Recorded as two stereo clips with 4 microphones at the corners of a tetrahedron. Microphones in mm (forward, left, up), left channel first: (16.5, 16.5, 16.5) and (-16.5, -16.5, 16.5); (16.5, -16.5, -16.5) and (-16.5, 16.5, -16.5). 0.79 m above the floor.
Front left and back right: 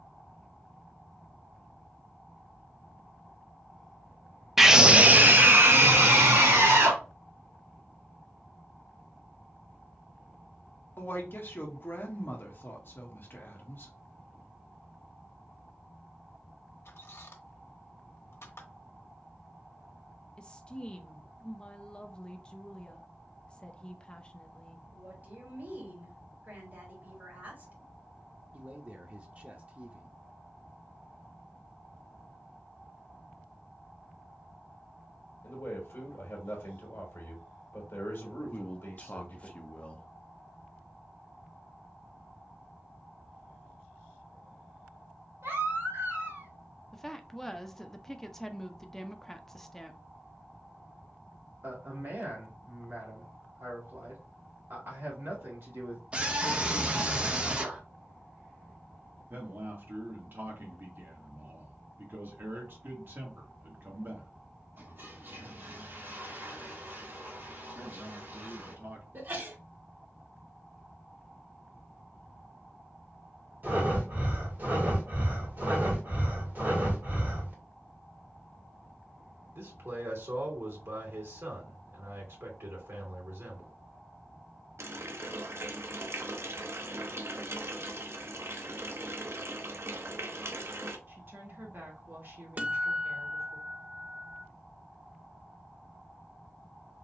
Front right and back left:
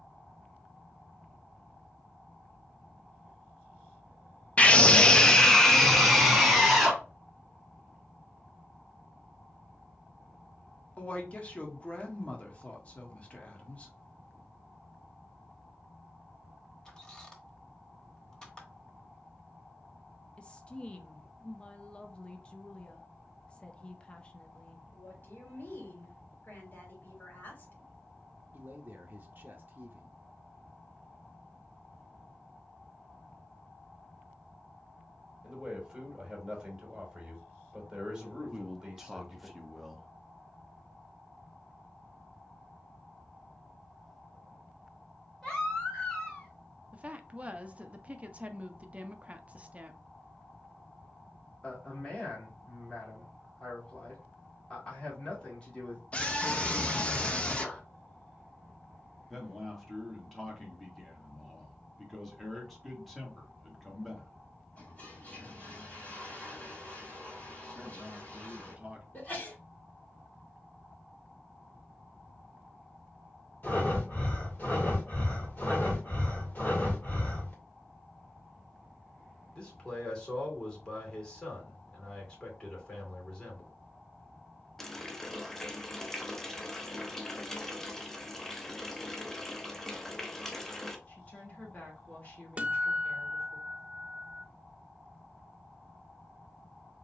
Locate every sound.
4.6 s a scream: 55° right, 0.5 m; by 7.0 s 135° right, 1.6 m
11.0 s a woman speaking: 15° left, 1.2 m
16.9 s a squeak: 30° left, 1.0 m
20.4 s a woman speaking: straight ahead, 0.6 m
24.9 s a woman speaking: 90° right, 2 m
28.5 s a man speaking: 175° left, 0.7 m
35.4 s a man speaking: 65° left, 1.4 m
38.5 s a man speaking: 50° left, 0.8 m
45.4 s a baby crying: 120° right, 1.9 m
46.9 s a woman speaking: 120° left, 0.6 m
51.6 s a man speaking: 110° right, 2.5 m
56.1 s a scream: 85° right, 1.0 m
59.3 s a man speaking: 130° right, 1.5 m
64.8 s a toilet flushing: 105° right, 2.5 m
67.8 s a man speaking: 165° right, 1.9 m
69.1 s a sneeze: 100° right, 1.9 m
73.6 s breathing: 95° right, 2 m
79.5 s a man speaking: 115° right, 2 m
84.8 s a running tap: 125° right, 0.7 m
91.1 s a woman speaking: 100° right, 1.9 m
92.6 s a guitar: 170° right, 0.5 m